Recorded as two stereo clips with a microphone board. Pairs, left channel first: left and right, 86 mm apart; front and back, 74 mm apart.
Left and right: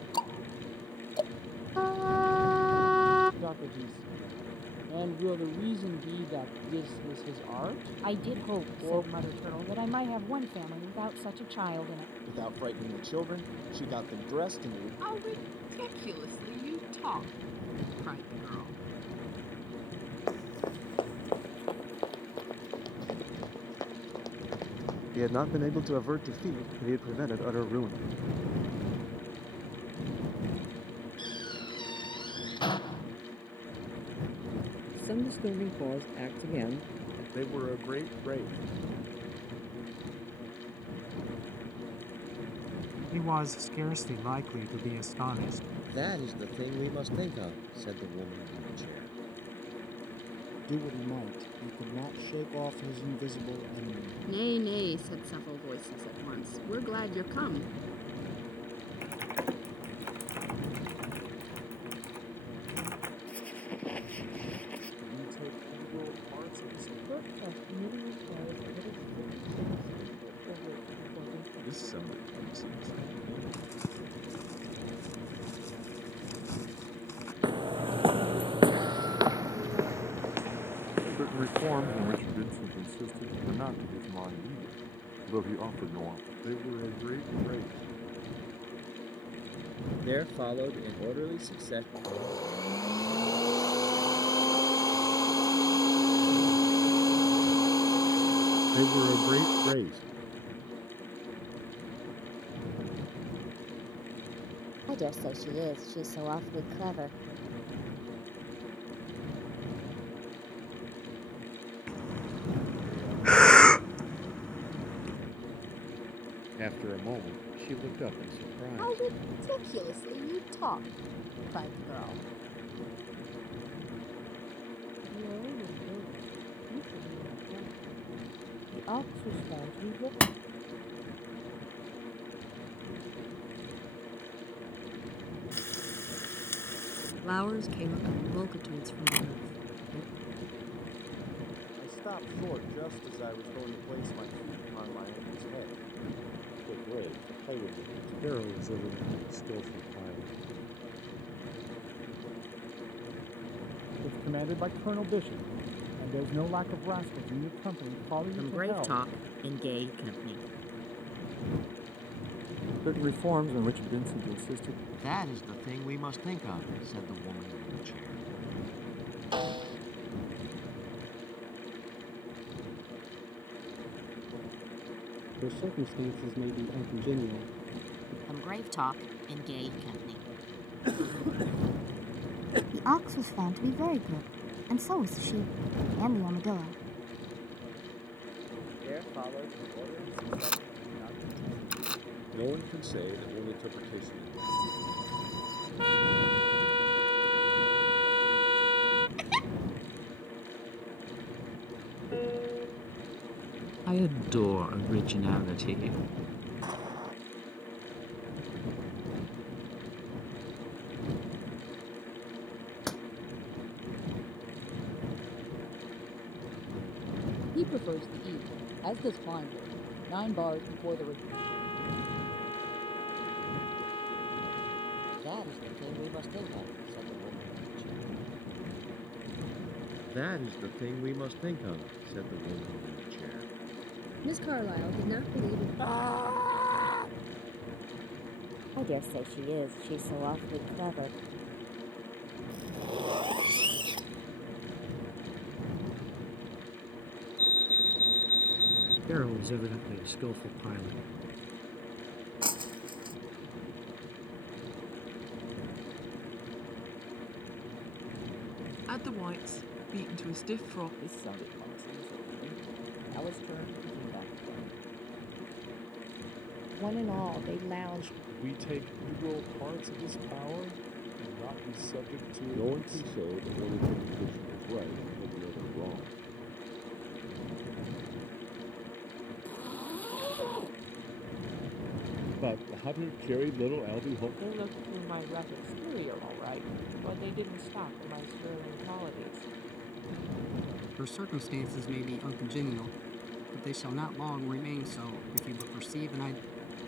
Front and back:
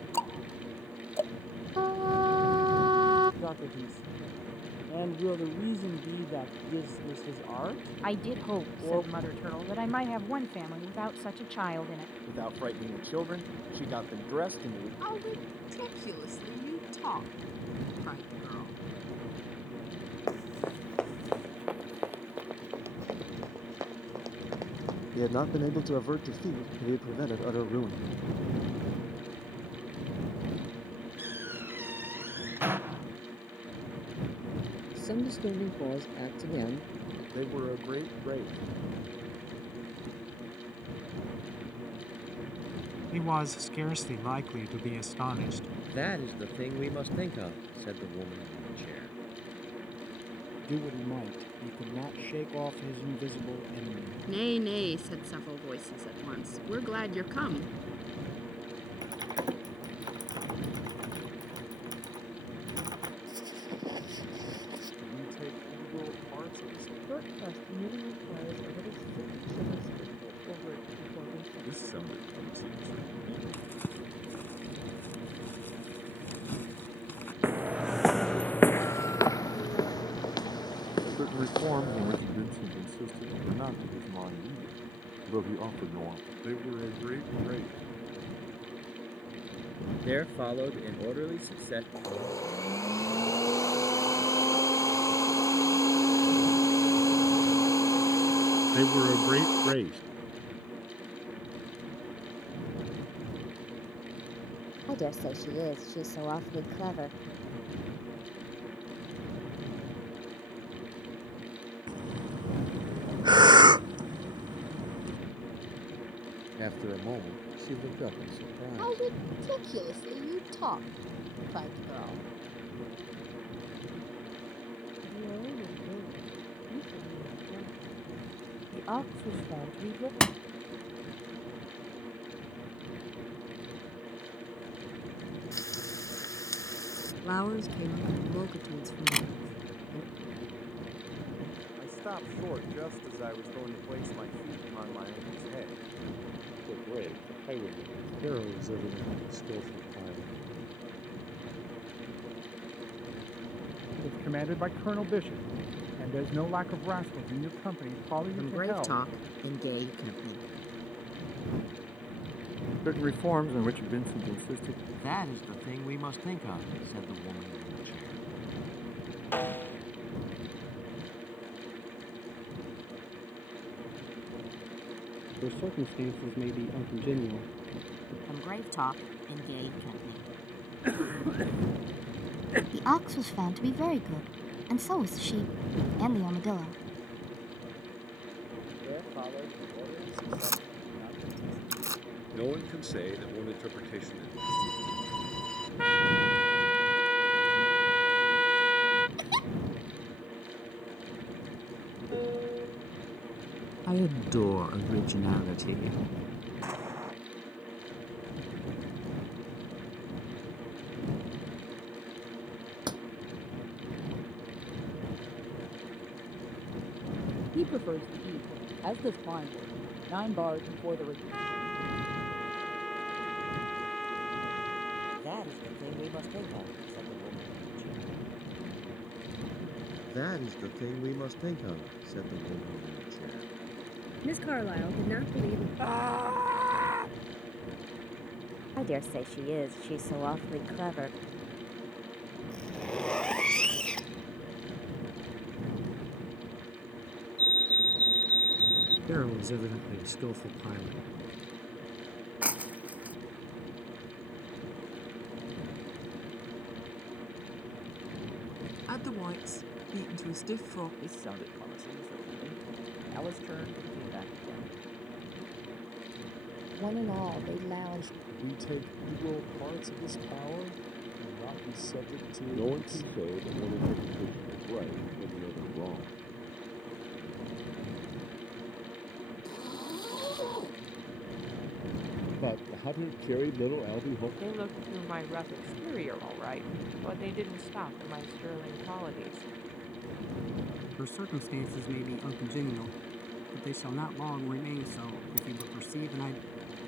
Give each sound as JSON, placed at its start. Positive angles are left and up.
{"t": 0.1, "sound": "ticking", "azimuth_deg": 55}
{"t": 1.8, "sound": "a trumpet", "azimuth_deg": -175}
{"t": 3.4, "sound": "a man speaking", "azimuth_deg": -55}
{"t": 8.0, "sound": "a woman speaking", "azimuth_deg": -80}
{"t": 12.3, "sound": "a man speaking", "azimuth_deg": -110}
{"t": 15.0, "sound": "a woman speaking", "azimuth_deg": -25}
{"t": 20.3, "sound": "running footsteps", "azimuth_deg": 40}
{"t": 25.1, "sound": "a man speaking", "azimuth_deg": -15}
{"t": 31.2, "sound": "a door slam", "azimuth_deg": 120}
{"t": 35.0, "sound": "a man speaking", "azimuth_deg": 20}
{"t": 37.3, "sound": "a man speaking", "azimuth_deg": 155}
{"t": 43.1, "sound": "a man speaking", "azimuth_deg": -90}
{"t": 45.8, "sound": "a man speaking", "azimuth_deg": -70}
{"t": 50.7, "sound": "a man speaking", "azimuth_deg": 70}
{"t": 54.3, "sound": "a woman speaking", "azimuth_deg": 95}
{"t": 59.0, "sound": "typing on a keyboard", "azimuth_deg": -150}
{"t": 63.3, "sound": "a squeak", "azimuth_deg": 165}
{"t": 65.0, "sound": "a man speaking", "azimuth_deg": -75}
{"t": 67.1, "sound": "a woman speaking", "azimuth_deg": -85}
{"t": 71.6, "sound": "a man speaking", "azimuth_deg": -125}
{"t": 73.5, "sound": "a drawer", "azimuth_deg": 50}
{"t": 77.4, "sound": "footsteps", "azimuth_deg": -125}
{"t": 81.2, "sound": "a man speaking", "azimuth_deg": -155}
{"t": 86.4, "sound": "a man speaking", "azimuth_deg": 120}
{"t": 90.0, "sound": "a man speaking", "azimuth_deg": -120}
{"t": 92.0, "sound": "a blender", "azimuth_deg": 45}
{"t": 98.7, "sound": "a man speaking", "azimuth_deg": -100}
{"t": 104.9, "sound": "a woman speaking", "azimuth_deg": -45}
{"t": 111.9, "sound": "breathing", "azimuth_deg": 170}
{"t": 116.6, "sound": "a man speaking", "azimuth_deg": -165}
{"t": 118.8, "sound": "a woman speaking", "azimuth_deg": 150}
{"t": 125.0, "sound": "a woman speaking", "azimuth_deg": -25}
{"t": 128.7, "sound": "a woman speaking", "azimuth_deg": 95}
{"t": 130.2, "sound": "a door slam", "azimuth_deg": 50}
{"t": 135.5, "sound": "frying", "azimuth_deg": 35}
{"t": 137.2, "sound": "a woman speaking", "azimuth_deg": 10}
{"t": 139.1, "sound": "a camera shutter", "azimuth_deg": 75}
{"t": 141.7, "sound": "a man speaking", "azimuth_deg": 120}
{"t": 146.7, "sound": "a man speaking", "azimuth_deg": 105}
{"t": 148.2, "sound": "a man speaking", "azimuth_deg": 145}
{"t": 154.0, "sound": "a man speaking", "azimuth_deg": -105}
{"t": 158.4, "sound": "a woman speaking", "azimuth_deg": -30}
{"t": 162.8, "sound": "a man speaking", "azimuth_deg": -70}
{"t": 164.9, "sound": "a man speaking", "azimuth_deg": 30}
{"t": 169.3, "sound": "a snare drum", "azimuth_deg": -65}
{"t": 175.4, "sound": "a man speaking", "azimuth_deg": -65}
{"t": 178.3, "sound": "a woman speaking", "azimuth_deg": 0}
{"t": 180.8, "sound": "a cough", "azimuth_deg": -115}
{"t": 182.7, "sound": "a woman speaking", "azimuth_deg": -90}
{"t": 188.8, "sound": "a man speaking", "azimuth_deg": -160}
{"t": 190.2, "sound": "keys jangling", "azimuth_deg": -165}
{"t": 192.3, "sound": "a man speaking", "azimuth_deg": -95}
{"t": 194.4, "sound": "a violin", "azimuth_deg": 75}
{"t": 195.8, "sound": "a trumpet", "azimuth_deg": -100}
{"t": 199.2, "sound": "a giggle", "azimuth_deg": -170}
{"t": 202.1, "sound": "a piano", "azimuth_deg": 155}
{"t": 203.9, "sound": "a woman speaking", "azimuth_deg": 15}
{"t": 206.6, "sound": "an explosion", "azimuth_deg": -130}
{"t": 212.9, "sound": "a door slam", "azimuth_deg": 175}
{"t": 217.6, "sound": "a woman speaking", "azimuth_deg": 115}
{"t": 221.3, "sound": "a trumpet", "azimuth_deg": 85}
{"t": 225.1, "sound": "a man speaking", "azimuth_deg": -120}
{"t": 230.0, "sound": "a man speaking", "azimuth_deg": -20}
{"t": 234.2, "sound": "a woman speaking", "azimuth_deg": -60}
{"t": 235.8, "sound": "a scream", "azimuth_deg": 130}
{"t": 238.8, "sound": "a woman speaking", "azimuth_deg": -80}
{"t": 242.5, "sound": "a zipper", "azimuth_deg": -80}
{"t": 247.4, "sound": "a fire alarm", "azimuth_deg": 155}
{"t": 249.1, "sound": "a man speaking", "azimuth_deg": -155}
{"t": 252.4, "sound": "breaking glass", "azimuth_deg": -110}
{"t": 258.9, "sound": "a woman speaking", "azimuth_deg": 15}
{"t": 261.0, "sound": "a man speaking", "azimuth_deg": 100}
{"t": 266.8, "sound": "a woman speaking", "azimuth_deg": -165}
{"t": 268.3, "sound": "a man speaking", "azimuth_deg": -15}
{"t": 272.5, "sound": "a man speaking", "azimuth_deg": -65}
{"t": 279.4, "sound": "a zipper", "azimuth_deg": 20}
{"t": 282.4, "sound": "a man speaking", "azimuth_deg": -35}
{"t": 284.4, "sound": "a woman speaking", "azimuth_deg": -100}
{"t": 291.0, "sound": "a man speaking", "azimuth_deg": 5}
{"t": 295.4, "sound": "scissors", "azimuth_deg": -120}